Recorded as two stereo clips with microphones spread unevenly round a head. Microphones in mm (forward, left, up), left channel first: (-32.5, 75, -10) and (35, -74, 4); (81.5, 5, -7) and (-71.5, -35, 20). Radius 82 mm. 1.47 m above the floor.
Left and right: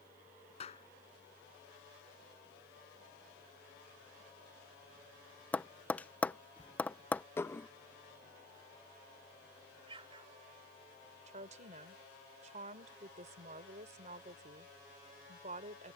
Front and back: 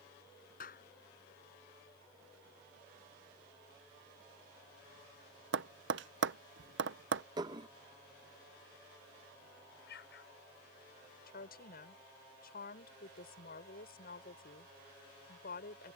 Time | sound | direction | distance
0.6 | a clap | 60° left | ?
5.5 | tapping | 165° right | ?
7.4 | dishes clattering | 175° right | ?
9.9 | an explosion | 5° right | ?
11.3 | a woman speaking | 20° right | ?